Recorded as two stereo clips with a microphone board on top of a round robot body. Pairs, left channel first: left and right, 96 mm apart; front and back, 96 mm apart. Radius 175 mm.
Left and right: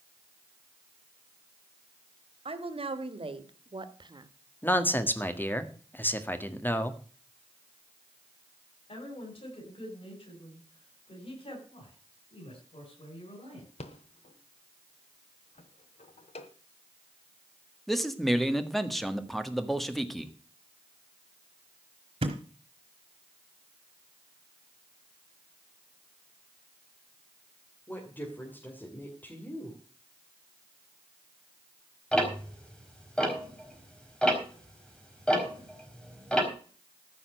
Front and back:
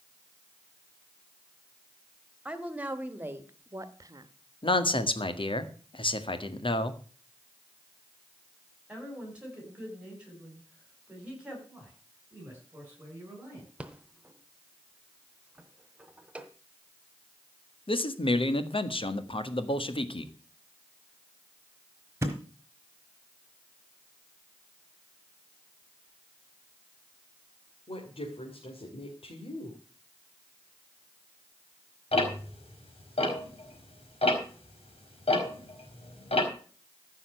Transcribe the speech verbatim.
I will now relate what passed. Nonsense, my dear, as if I didn't know. Everyone took it good-naturedly, but he kept... Why, we must forswear you were lying. This is merely an adventure on the part of the Bolsheviki. What difference does it make to you?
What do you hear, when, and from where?
2.5 s a woman speaking: 100° right, 2.0 m; by 4.3 s 135° right, 1.1 m
4.6 s a man speaking: 20° left, 1.8 m
8.9 s a woman speaking: 105° left, 7.5 m
11.7 s a man speaking: 105° left, 8 m
13.8 s a rattle: 100° left, 0.7 m
17.9 s a man speaking: straight ahead, 1.8 m
22.2 s a thud: 115° right, 1.2 m
27.9 s a woman speaking: 20° left, 2.5 m
32.1 s ticking: 10° left, 4 m